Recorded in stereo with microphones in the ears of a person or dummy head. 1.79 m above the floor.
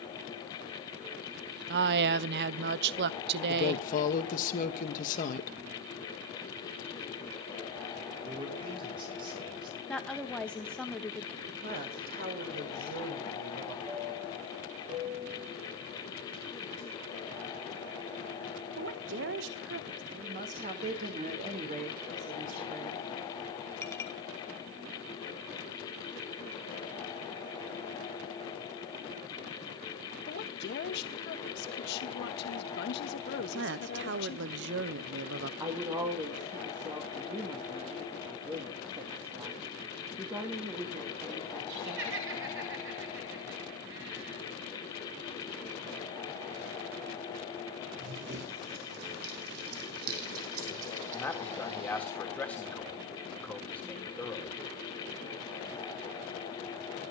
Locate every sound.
1.7 s a woman speaking: 65° right (ahead or behind), 0.8 m
3.5 s a woman speaking: 40° left (ahead or behind), 2.5 m
8.2 s a man speaking: 30° right (ahead or behind), 5.5 m
9.9 s a woman speaking: centre (ahead or behind), 1.7 m
11.4 s a woman speaking: 45° right (ahead or behind), 7 m
13.8 s a chime: 40° right (ahead or behind), 9.5 m
18.8 s a woman speaking: 65° right (ahead or behind), 1.7 m
20.1 s a woman speaking: 40° right (ahead or behind), 6 m
23.8 s a clink: 10° left (ahead or behind), 0.8 m
30.3 s a woman speaking: 60° left (ahead or behind), 2.0 m
33.4 s a woman speaking: 70° right (ahead or behind), 1.2 m
35.6 s a woman speaking: 15° right (ahead or behind), 3 m
41.7 s laughter: 65° right (ahead or behind), 9 m
48.0 s running footsteps: 70° right (ahead or behind), 7 m; by 52.1 s 30° right (ahead or behind), 3.5 m
51.1 s a man speaking: 10° left (ahead or behind), 3.5 m